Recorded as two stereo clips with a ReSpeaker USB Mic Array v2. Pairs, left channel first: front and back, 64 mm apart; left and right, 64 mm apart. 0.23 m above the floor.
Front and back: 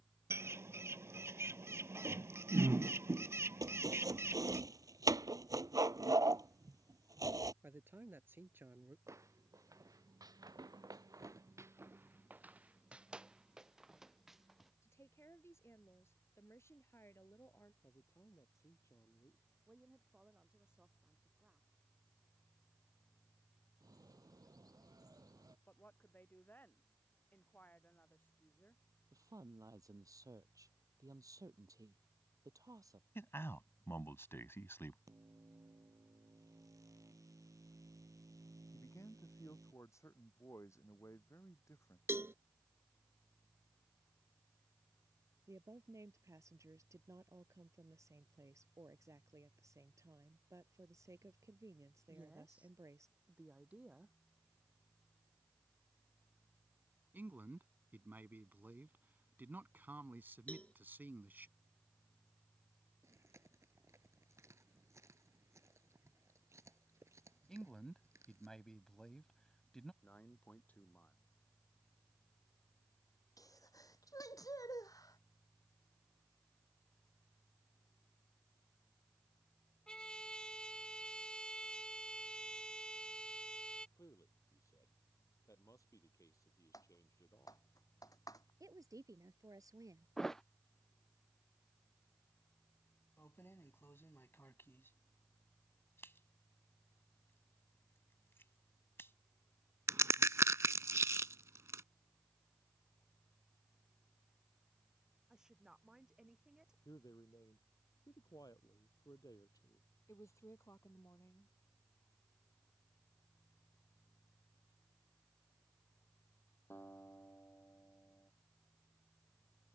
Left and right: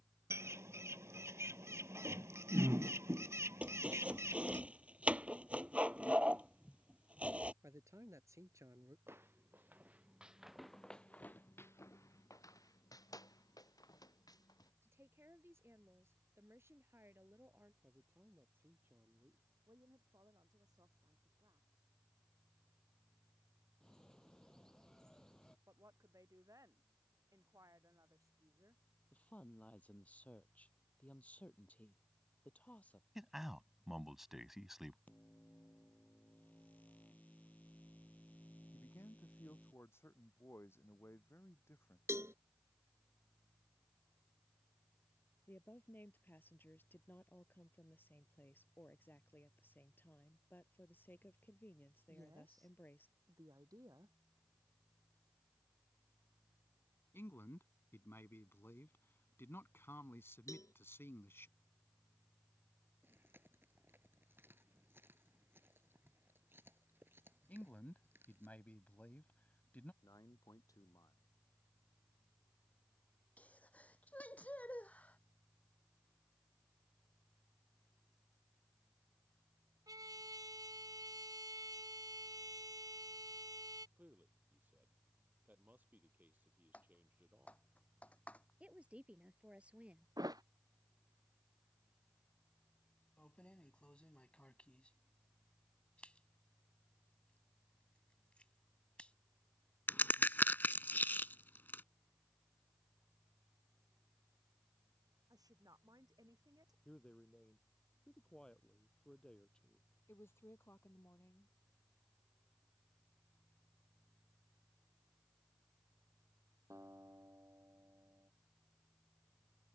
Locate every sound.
0.3 s a bird: 135° right
3.6 s chopping: 160° right
7.6 s a man speaking: 125° right
9.1 s footsteps: 140° right; by 14.7 s 95° left
14.8 s a woman speaking: 45° right
17.8 s a man speaking: 35° right
19.7 s a woman speaking: 100° right
23.8 s a bird: 170° left
25.7 s a woman speaking: 60° right
29.1 s a woman speaking: 155° left
33.1 s a man speaking: 10° right
35.1 s a microwave: 155° left
38.7 s a man speaking: 40° left
42.1 s a cowbell: 130° right
45.5 s a woman speaking: 145° left
52.1 s a woman speaking: 110° right
57.1 s a man speaking: 130° left
60.5 s a cowbell: 70° left
63.0 s chewing: 145° right
67.5 s a man speaking: 70° left
70.0 s a man speaking: 65° left
73.4 s a sneeze: 20° left
79.9 s a trumpet: 75° right
84.0 s a man speaking: 30° right
86.7 s typing on a keyboard: 20° left
88.6 s a woman speaking: 160° right
90.2 s a thud: 85° right
93.2 s keys jangling: 25° left
99.9 s a crack: 145° left
105.3 s a woman speaking: 100° right
106.8 s a man speaking: 10° left
110.1 s a woman speaking: 40° left
116.7 s a guitar: 50° right